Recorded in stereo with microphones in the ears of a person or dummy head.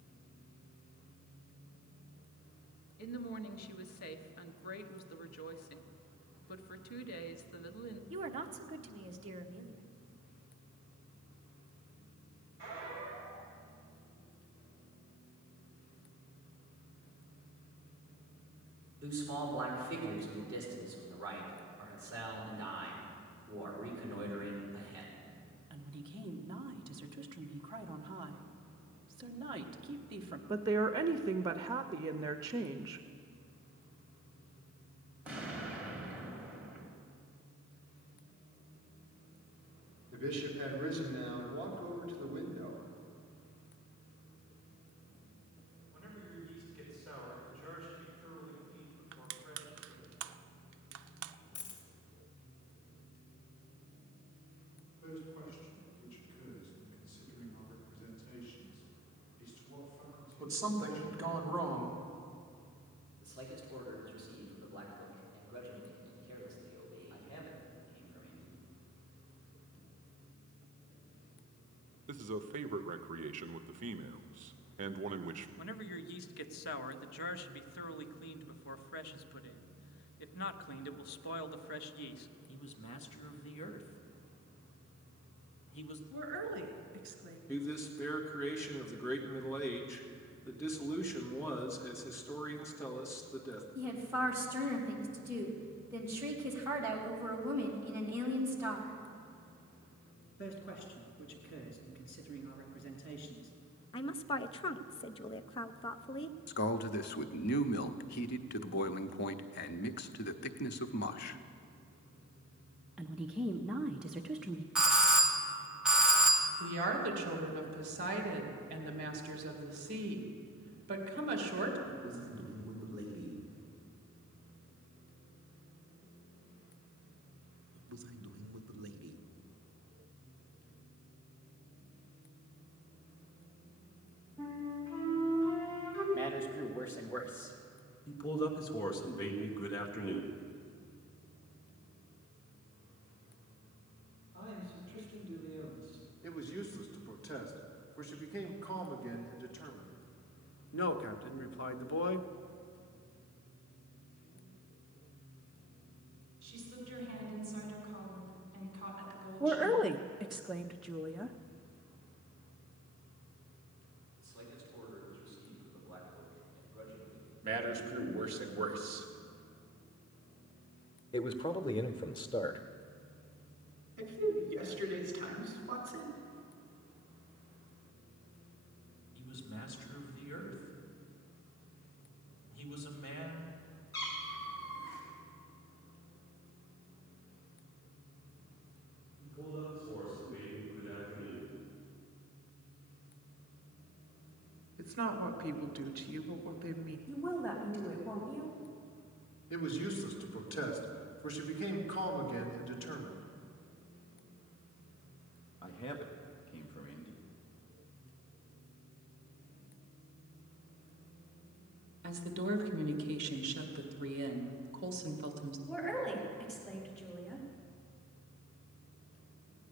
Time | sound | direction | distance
3.0 | a woman speaking | 55° left (ahead or behind) | 0.9 m
8.1 | a woman speaking | 35° right (ahead or behind) | 1.0 m
12.6 | a squeak | 30° right (ahead or behind) | 5 m
19.0 | a man speaking | 20° right (ahead or behind) | 5.5 m
25.7 | a woman speaking | 30° right (ahead or behind) | 1.2 m
30.5 | a woman speaking | 25° right (ahead or behind) | 0.5 m
35.2 | an explosion | 5° right (ahead or behind) | 2.0 m
40.1 | a man speaking | 35° right (ahead or behind) | 3.5 m
45.9 | a man speaking | centre (ahead or behind) | 5.5 m
49.1 | crushing | 80° right | 0.5 m
51.5 | a dropped coin | 35° left (ahead or behind) | 1.3 m
55.0 | a man speaking | 40° left (ahead or behind) | 6 m
60.4 | a woman speaking | 15° right (ahead or behind) | 2.5 m
63.2 | a man speaking | 25° right (ahead or behind) | 3.5 m
67.1 | a man speaking | 20° left (ahead or behind) | 5.5 m
72.1 | a man speaking | 40° right (ahead or behind) | 0.5 m
75.6 | a man speaking | 60° left (ahead or behind) | 0.8 m
82.5 | a man speaking | 35° left (ahead or behind) | 1.1 m
86.1 | a woman speaking | 60° right (ahead or behind) | 1.8 m
87.5 | a man speaking | 15° left (ahead or behind) | 1.9 m
93.8 | a woman speaking | 10° right (ahead or behind) | 2.5 m
100.4 | a man speaking | 55° left (ahead or behind) | 3 m
103.9 | a woman speaking | 35° left (ahead or behind) | 0.5 m
106.5 | a man speaking | 55° left (ahead or behind) | 0.6 m
113.0 | a woman speaking | 5° right (ahead or behind) | 0.7 m
114.8 | a doorbell | centre (ahead or behind) | 1.1 m
116.6 | a woman speaking | 40° right (ahead or behind) | 2 m
121.9 | a man speaking | 20° right (ahead or behind) | 4.5 m
127.7 | a man speaking | 55° right (ahead or behind) | 0.8 m
134.4 | a flute | 10° left (ahead or behind) | 3.5 m
136.1 | a man speaking | 15° left (ahead or behind) | 1.6 m
138.1 | a man speaking | 20° left (ahead or behind) | 1.3 m
144.3 | a man speaking | 50° right (ahead or behind) | 4.5 m
146.2 | a man speaking | 20° left (ahead or behind) | 2 m
150.7 | a man speaking | 55° left (ahead or behind) | 0.7 m
156.4 | a woman speaking | 40° right (ahead or behind) | 5.5 m
159.4 | a woman speaking | centre (ahead or behind) | 0.6 m
164.2 | a man speaking | 15° right (ahead or behind) | 7 m
167.4 | a man speaking | 35° right (ahead or behind) | 1.9 m
171.1 | a man speaking | 20° left (ahead or behind) | 0.7 m
174.0 | a man speaking | 45° right (ahead or behind) | 3.5 m
179.2 | a man speaking | 45° left (ahead or behind) | 3 m
183.9 | a cat meowing | 20° left (ahead or behind) | 4.5 m
189.2 | a man speaking | 15° left (ahead or behind) | 5.5 m
194.8 | a woman speaking | 50° right (ahead or behind) | 1.2 m
197.1 | a woman speaking | 15° left (ahead or behind) | 2 m
199.5 | a man speaking | 35° left (ahead or behind) | 2.5 m
205.6 | a man speaking | 30° left (ahead or behind) | 1.0 m
212.0 | a woman speaking | 40° right (ahead or behind) | 1.8 m
215.7 | a woman speaking | 10° left (ahead or behind) | 4 m